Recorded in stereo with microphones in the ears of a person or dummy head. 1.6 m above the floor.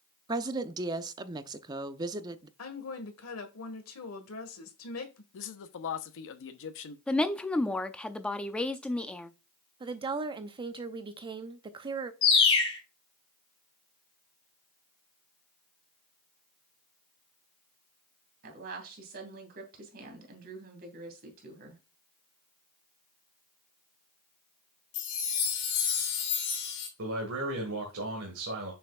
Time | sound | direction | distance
0.3 | a woman speaking | 25° right (ahead or behind) | 0.6 m
2.6 | a woman speaking | 85° left | 1.7 m
5.3 | a man speaking | 65° left (ahead or behind) | 0.8 m
7.1 | a woman speaking | 10° left (ahead or behind) | 0.6 m
9.8 | a woman speaking | 25° right (ahead or behind) | 0.6 m
12.2 | a bird | 30° left (ahead or behind) | 3 m
18.4 | a woman speaking | 55° right (ahead or behind) | 3 m
24.9 | a chime | 60° left (ahead or behind) | 1.9 m
27.0 | a man speaking | 70° right (ahead or behind) | 1.9 m